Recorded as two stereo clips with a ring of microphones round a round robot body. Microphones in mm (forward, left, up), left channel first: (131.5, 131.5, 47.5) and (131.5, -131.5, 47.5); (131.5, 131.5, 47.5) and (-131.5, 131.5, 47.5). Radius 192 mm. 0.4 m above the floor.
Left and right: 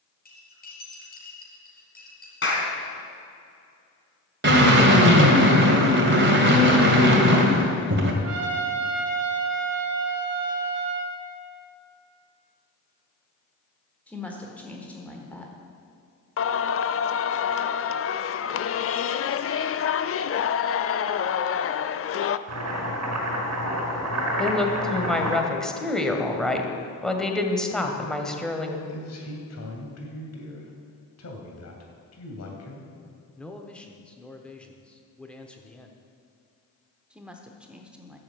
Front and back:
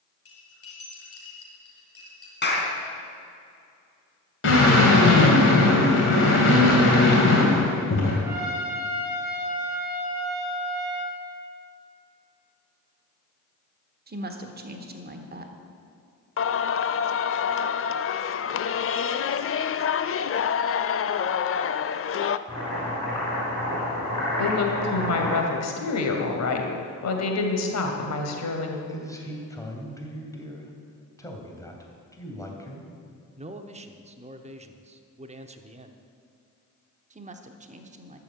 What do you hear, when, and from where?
0.2 s cutlery clinking: 35° left, 5 m
2.4 s a clap: 50° left, 3 m
4.4 s a drill: 45° right, 2.5 m
8.2 s a trumpet: 100° right, 1.8 m
14.1 s a woman speaking: 170° left, 1.4 m
16.4 s singing: 45° left, 0.6 m
22.5 s chopping: 75° right, 3.5 m
24.4 s a woman speaking: straight ahead, 2.0 m
28.9 s a man speaking: 75° left, 2.5 m
33.4 s a man speaking: 170° left, 0.8 m
37.1 s a woman speaking: 175° right, 0.9 m